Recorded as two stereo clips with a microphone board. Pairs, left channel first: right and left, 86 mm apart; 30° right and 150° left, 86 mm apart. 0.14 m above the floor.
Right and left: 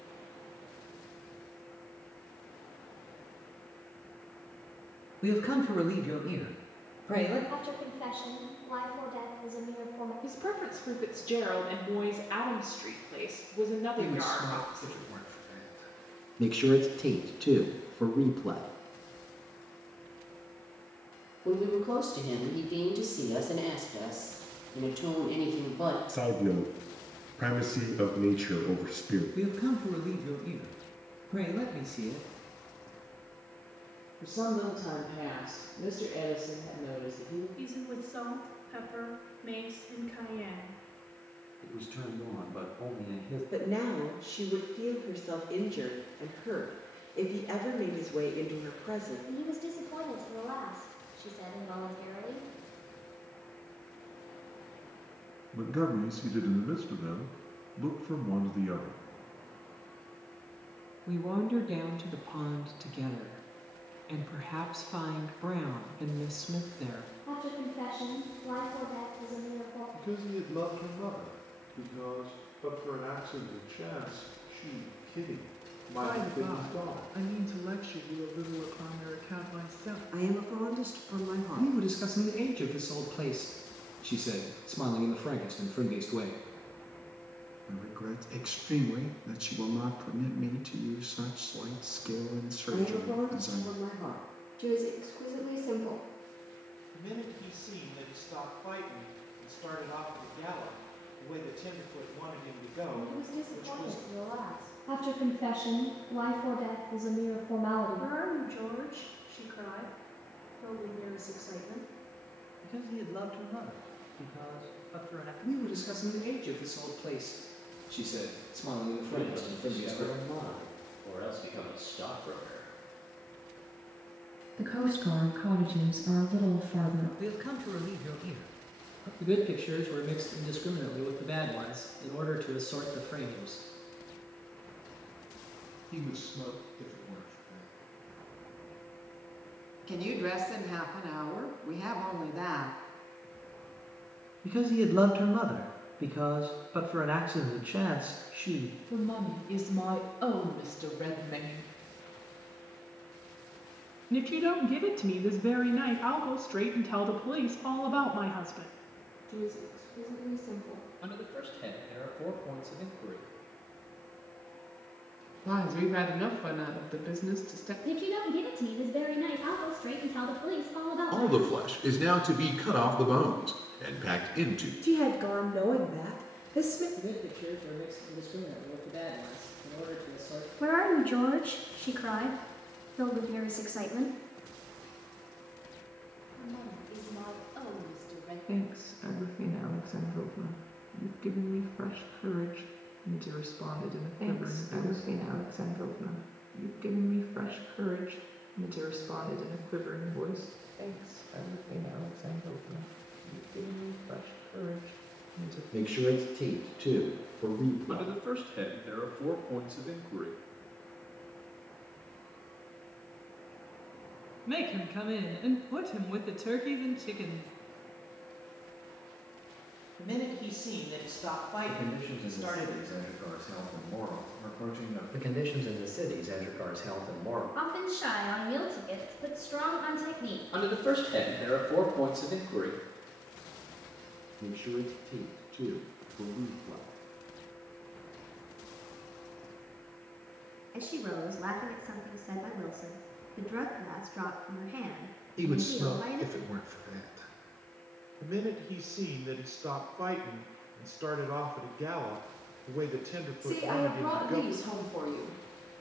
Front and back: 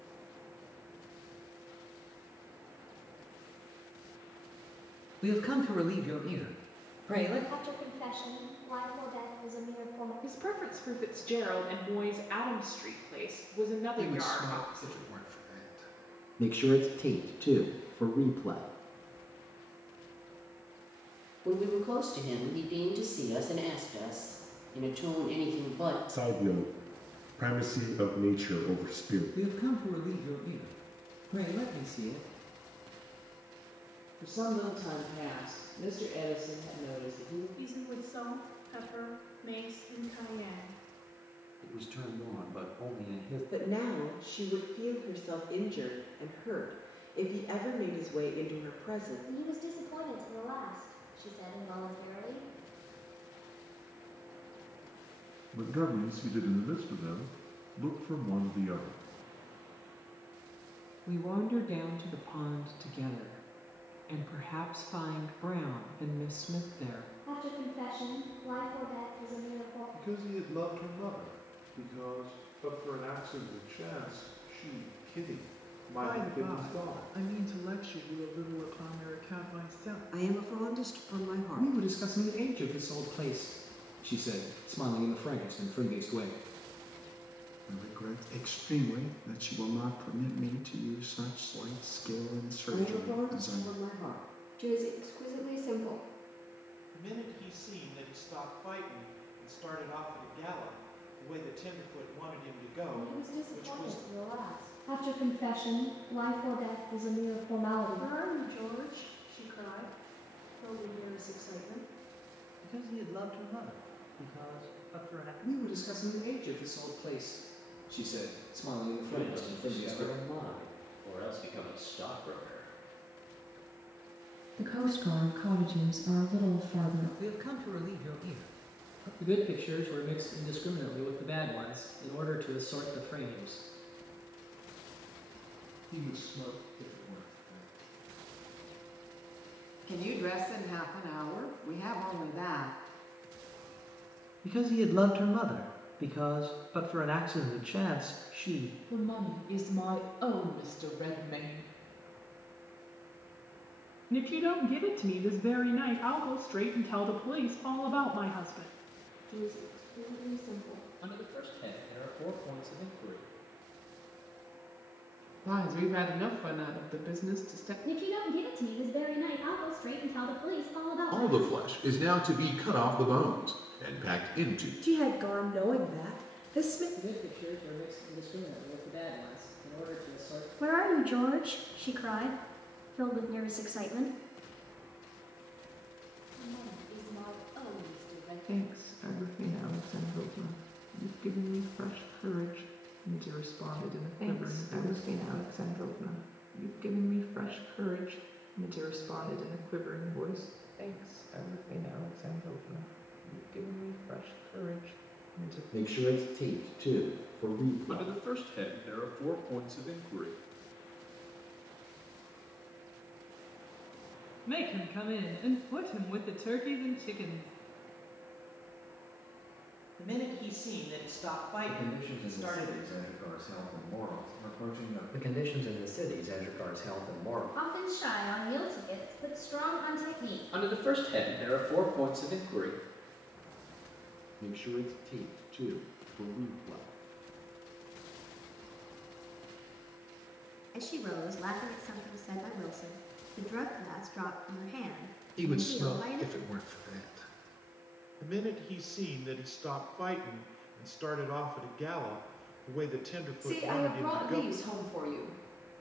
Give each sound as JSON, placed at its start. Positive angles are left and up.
{"t": 5.2, "sound": "a man speaking", "azimuth_deg": -105, "distance_m": 1.6}
{"t": 7.5, "sound": "a woman speaking", "azimuth_deg": -100, "distance_m": 3.5}
{"t": 10.2, "sound": "a woman speaking", "azimuth_deg": -105, "distance_m": 2.5}
{"t": 14.0, "sound": "a man speaking", "azimuth_deg": -115, "distance_m": 2.0}
{"t": 16.4, "sound": "a man speaking", "azimuth_deg": -10, "distance_m": 1.2}
{"t": 21.4, "sound": "a woman speaking", "azimuth_deg": -125, "distance_m": 2.5}
{"t": 26.1, "sound": "a man speaking", "azimuth_deg": -170, "distance_m": 1.7}
{"t": 29.4, "sound": "a man speaking", "azimuth_deg": -10, "distance_m": 2.5}
{"t": 34.2, "sound": "a woman speaking", "azimuth_deg": -105, "distance_m": 2.0}
{"t": 37.6, "sound": "a woman speaking", "azimuth_deg": -25, "distance_m": 2.0}
{"t": 41.6, "sound": "a man speaking", "azimuth_deg": -135, "distance_m": 1.9}
{"t": 43.5, "sound": "a woman speaking", "azimuth_deg": -55, "distance_m": 3.0}
{"t": 49.3, "sound": "a woman speaking", "azimuth_deg": -50, "distance_m": 3.0}
{"t": 55.5, "sound": "a man speaking", "azimuth_deg": 175, "distance_m": 1.6}
{"t": 61.1, "sound": "a woman speaking", "azimuth_deg": -5, "distance_m": 1.3}
{"t": 67.3, "sound": "a woman speaking", "azimuth_deg": -110, "distance_m": 3.5}
{"t": 69.9, "sound": "a man speaking", "azimuth_deg": -105, "distance_m": 3.0}
{"t": 76.0, "sound": "a woman speaking", "azimuth_deg": 130, "distance_m": 1.2}
{"t": 80.1, "sound": "a woman speaking", "azimuth_deg": 60, "distance_m": 1.1}
{"t": 81.6, "sound": "a man speaking", "azimuth_deg": -35, "distance_m": 1.1}
{"t": 87.7, "sound": "a man speaking", "azimuth_deg": 20, "distance_m": 1.2}
{"t": 92.7, "sound": "a woman speaking", "azimuth_deg": -30, "distance_m": 4.0}
{"t": 94.6, "sound": "a woman speaking", "azimuth_deg": -100, "distance_m": 2.5}
{"t": 96.9, "sound": "a man speaking", "azimuth_deg": -110, "distance_m": 3.0}
{"t": 103.0, "sound": "a woman speaking", "azimuth_deg": -95, "distance_m": 2.5}
{"t": 104.9, "sound": "a woman speaking", "azimuth_deg": -75, "distance_m": 2.5}
{"t": 108.0, "sound": "a woman speaking", "azimuth_deg": -40, "distance_m": 2.5}
{"t": 112.6, "sound": "a man speaking", "azimuth_deg": -150, "distance_m": 1.4}
{"t": 115.4, "sound": "a man speaking", "azimuth_deg": -65, "distance_m": 3.5}
{"t": 119.1, "sound": "a man speaking", "azimuth_deg": -110, "distance_m": 2.5}
{"t": 124.6, "sound": "a woman speaking", "azimuth_deg": 165, "distance_m": 1.4}
{"t": 127.2, "sound": "a man speaking", "azimuth_deg": 180, "distance_m": 1.3}
{"t": 129.2, "sound": "a man speaking", "azimuth_deg": -40, "distance_m": 1.0}
{"t": 135.9, "sound": "a man speaking", "azimuth_deg": -25, "distance_m": 2.5}
{"t": 139.9, "sound": "a woman speaking", "azimuth_deg": 15, "distance_m": 1.4}
{"t": 144.4, "sound": "a man speaking", "azimuth_deg": 105, "distance_m": 1.1}
{"t": 148.9, "sound": "a woman speaking", "azimuth_deg": -50, "distance_m": 1.9}
{"t": 154.1, "sound": "a woman speaking", "azimuth_deg": -35, "distance_m": 1.1}
{"t": 159.3, "sound": "a woman speaking", "azimuth_deg": -35, "distance_m": 3.5}
{"t": 161.0, "sound": "a man speaking", "azimuth_deg": -25, "distance_m": 2.5}
{"t": 165.4, "sound": "a woman speaking", "azimuth_deg": -160, "distance_m": 1.8}
{"t": 167.8, "sound": "a woman speaking", "azimuth_deg": -65, "distance_m": 2.0}
{"t": 171.1, "sound": "a man speaking", "azimuth_deg": 180, "distance_m": 1.3}
{"t": 174.8, "sound": "a woman speaking", "azimuth_deg": -115, "distance_m": 1.7}
{"t": 177.0, "sound": "a man speaking", "azimuth_deg": -75, "distance_m": 2.0}
{"t": 180.6, "sound": "a woman speaking", "azimuth_deg": -150, "distance_m": 1.5}
{"t": 186.4, "sound": "a woman speaking", "azimuth_deg": -45, "distance_m": 3.0}
{"t": 188.5, "sound": "a woman speaking", "azimuth_deg": -60, "distance_m": 1.2}
{"t": 194.2, "sound": "a woman speaking", "azimuth_deg": 120, "distance_m": 1.3}
{"t": 200.8, "sound": "a woman speaking", "azimuth_deg": 75, "distance_m": 1.5}
{"t": 205.7, "sound": "a man speaking", "azimuth_deg": -10, "distance_m": 1.8}
{"t": 207.9, "sound": "a man speaking", "azimuth_deg": 45, "distance_m": 1.2}
{"t": 214.5, "sound": "a woman speaking", "azimuth_deg": 5, "distance_m": 1.0}
{"t": 220.0, "sound": "a man speaking", "azimuth_deg": -90, "distance_m": 3.0}
{"t": 221.7, "sound": "a man speaking", "azimuth_deg": -45, "distance_m": 2.0}
{"t": 225.1, "sound": "a man speaking", "azimuth_deg": 20, "distance_m": 1.6}
{"t": 227.6, "sound": "a woman speaking", "azimuth_deg": -45, "distance_m": 2.0}
{"t": 230.5, "sound": "a man speaking", "azimuth_deg": -115, "distance_m": 3.5}
{"t": 234.4, "sound": "a man speaking", "azimuth_deg": 75, "distance_m": 1.2}
{"t": 240.7, "sound": "a woman speaking", "azimuth_deg": 60, "distance_m": 1.1}
{"t": 245.4, "sound": "a man speaking", "azimuth_deg": 55, "distance_m": 1.4}
{"t": 248.2, "sound": "a man speaking", "azimuth_deg": 65, "distance_m": 1.3}
{"t": 253.4, "sound": "a woman speaking", "azimuth_deg": -115, "distance_m": 2.5}